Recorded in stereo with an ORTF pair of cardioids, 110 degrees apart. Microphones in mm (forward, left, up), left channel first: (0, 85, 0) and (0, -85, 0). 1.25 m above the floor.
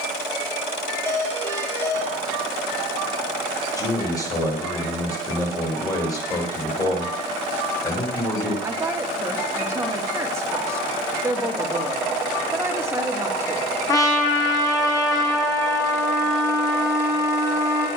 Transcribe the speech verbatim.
Julie is still angry in his benevolent way spoke to the boy. And then he would be... I thought at first I'd tell my parents first. They're both alone. But I decided not to.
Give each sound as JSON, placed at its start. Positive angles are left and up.
{"t": 1.1, "sound": "a doorbell", "azimuth_deg": 15, "distance_m": 3.5}
{"t": 3.8, "sound": "a man speaking", "azimuth_deg": 20, "distance_m": 4.5}
{"t": 8.6, "sound": "a woman speaking", "azimuth_deg": -15, "distance_m": 1.7}
{"t": 13.9, "sound": "a trumpet", "azimuth_deg": 20, "distance_m": 4.5}